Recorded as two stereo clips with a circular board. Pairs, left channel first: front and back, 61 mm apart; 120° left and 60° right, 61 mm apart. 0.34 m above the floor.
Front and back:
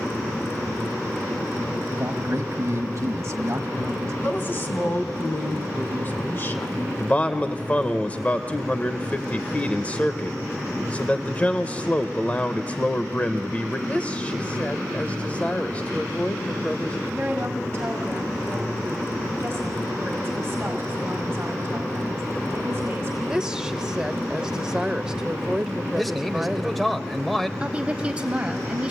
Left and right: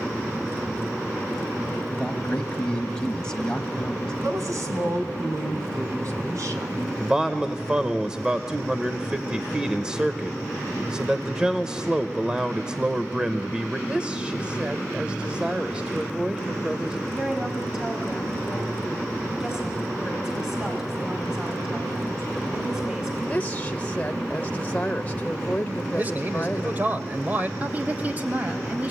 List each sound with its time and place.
1.9 s a man speaking: 165° right, 1.9 m
4.2 s a woman speaking: 50° right, 3 m
7.0 s a man speaking: 5° right, 0.9 m
13.9 s a woman speaking: 15° right, 1.5 m
17.1 s a woman speaking: 120° right, 2.5 m
23.3 s a woman speaking: 125° left, 0.9 m
26.0 s a man speaking: 85° right, 1.3 m
27.6 s a woman speaking: 115° right, 2 m